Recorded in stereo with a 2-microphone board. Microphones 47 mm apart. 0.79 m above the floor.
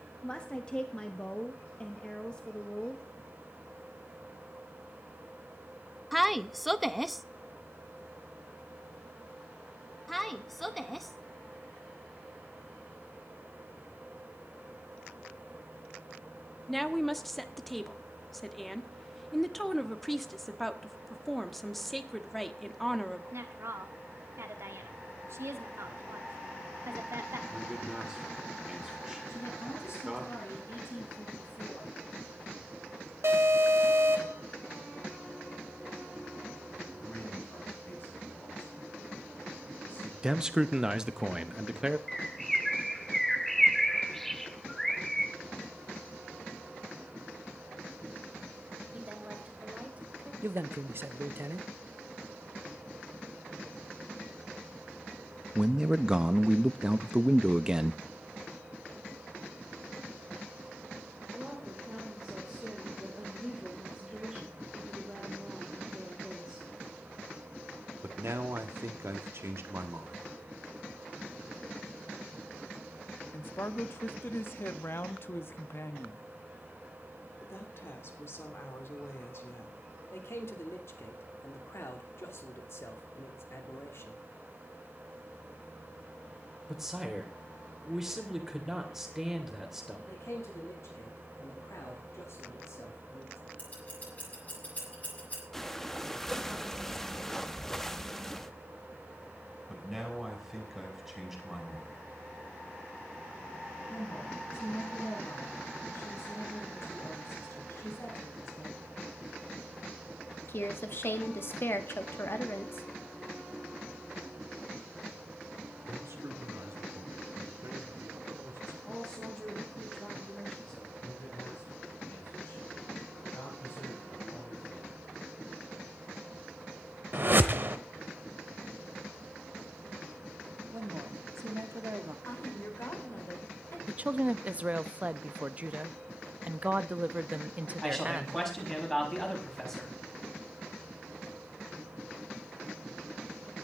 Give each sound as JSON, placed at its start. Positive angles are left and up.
{"t": 0.2, "sound": "a woman speaking", "side_deg": 20, "distance_m": 1.2}
{"t": 6.1, "sound": "a woman speaking", "side_deg": 0, "distance_m": 0.5}
{"t": 10.1, "sound": "a woman speaking", "side_deg": 5, "distance_m": 1.2}
{"t": 16.7, "sound": "a woman speaking", "side_deg": 0, "distance_m": 1.3}
{"t": 23.3, "sound": "a woman speaking", "side_deg": -70, "distance_m": 1.7}
{"t": 27.5, "sound": "a man speaking", "side_deg": -15, "distance_m": 3.0}
{"t": 29.3, "sound": "a woman speaking", "side_deg": 85, "distance_m": 10.0}
{"t": 33.2, "sound": "an alarm", "side_deg": -70, "distance_m": 2.0}
{"t": 36.9, "sound": "a man speaking", "side_deg": 45, "distance_m": 7.0}
{"t": 40.2, "sound": "a man speaking", "side_deg": -15, "distance_m": 0.7}
{"t": 42.1, "sound": "a bird", "side_deg": 5, "distance_m": 0.8}
{"t": 48.9, "sound": "a woman speaking", "side_deg": -30, "distance_m": 3.5}
{"t": 50.4, "sound": "a man speaking", "side_deg": -55, "distance_m": 0.7}
{"t": 55.5, "sound": "a man speaking", "side_deg": -15, "distance_m": 0.5}
{"t": 61.3, "sound": "a woman speaking", "side_deg": -15, "distance_m": 3.0}
{"t": 68.0, "sound": "a man speaking", "side_deg": -65, "distance_m": 1.7}
{"t": 73.3, "sound": "a man speaking", "side_deg": 55, "distance_m": 1.1}
{"t": 77.4, "sound": "a woman speaking", "side_deg": 60, "distance_m": 2.5}
{"t": 80.1, "sound": "a man speaking", "side_deg": 65, "distance_m": 2.5}
{"t": 86.7, "sound": "a man speaking", "side_deg": -5, "distance_m": 3.0}
{"t": 90.1, "sound": "a man speaking", "side_deg": 80, "distance_m": 6.5}
{"t": 93.6, "sound": "scissors", "side_deg": 40, "distance_m": 7.5}
{"t": 95.5, "sound": "breathing", "side_deg": 10, "distance_m": 0.8}
{"t": 99.7, "sound": "a man speaking", "side_deg": -5, "distance_m": 4.5}
{"t": 103.9, "sound": "a woman speaking", "side_deg": 70, "distance_m": 7.5}
{"t": 110.5, "sound": "a woman speaking", "side_deg": 55, "distance_m": 1.4}
{"t": 115.9, "sound": "a man speaking", "side_deg": -75, "distance_m": 2.0}
{"t": 118.8, "sound": "a man speaking", "side_deg": 0, "distance_m": 8.5}
{"t": 121.0, "sound": "a man speaking", "side_deg": 70, "distance_m": 5.0}
{"t": 127.1, "sound": "a whoosh", "side_deg": -50, "distance_m": 1.0}
{"t": 130.7, "sound": "a woman speaking", "side_deg": -70, "distance_m": 1.3}
{"t": 132.2, "sound": "a woman speaking", "side_deg": 55, "distance_m": 3.5}
{"t": 133.9, "sound": "a woman speaking", "side_deg": -35, "distance_m": 0.5}
{"t": 137.8, "sound": "a man speaking", "side_deg": 10, "distance_m": 5.0}